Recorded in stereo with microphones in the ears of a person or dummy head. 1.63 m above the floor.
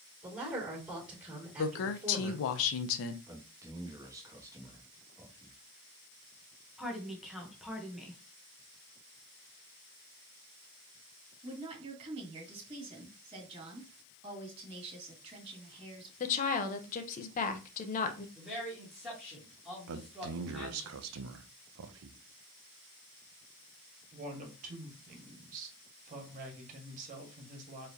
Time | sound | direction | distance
0.2 | a man speaking | 15° right (ahead or behind) | 2.5 m
1.6 | a woman speaking | 70° left (ahead or behind) | 0.6 m
3.3 | a man speaking | 15° right (ahead or behind) | 1.3 m
6.8 | a woman speaking | centre (ahead or behind) | 0.9 m
11.4 | a woman speaking | 30° right (ahead or behind) | 2 m
16.2 | a woman speaking | 40° left (ahead or behind) | 0.8 m
18.4 | a man speaking | centre (ahead or behind) | 1.6 m
19.9 | a man speaking | 75° right (ahead or behind) | 0.7 m
24.1 | a woman speaking | 45° right (ahead or behind) | 1.7 m